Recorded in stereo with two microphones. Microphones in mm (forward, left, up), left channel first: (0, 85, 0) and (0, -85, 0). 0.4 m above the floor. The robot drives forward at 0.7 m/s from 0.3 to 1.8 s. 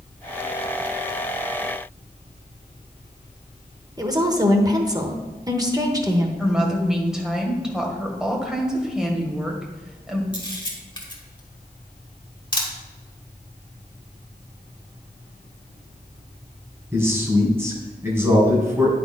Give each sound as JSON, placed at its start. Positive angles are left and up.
{"t": 4.0, "sound": "a woman speaking", "side_deg": -25, "distance_m": 1.1}
{"t": 6.4, "sound": "a woman speaking", "side_deg": -5, "distance_m": 1.7}
{"t": 10.3, "sound": "a camera shutter", "side_deg": 25, "distance_m": 1.7}
{"t": 16.9, "sound": "a man speaking", "side_deg": -15, "distance_m": 3.0}